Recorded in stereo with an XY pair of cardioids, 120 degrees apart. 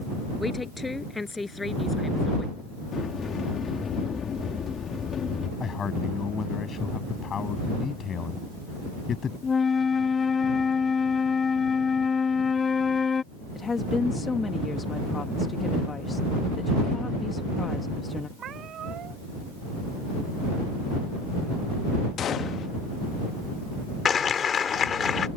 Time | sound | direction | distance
0.4 | a woman speaking | 15° left | ?
2.9 | a sliding door | 45° left | ?
5.6 | a man speaking | 40° left | ?
9.4 | a flute | 30° left | ?
13.6 | a woman speaking | 30° left | ?
18.4 | a cat meowing | 50° right | ?
22.2 | a gunshot | 50° left | ?
24.1 | a clap | 40° left | ?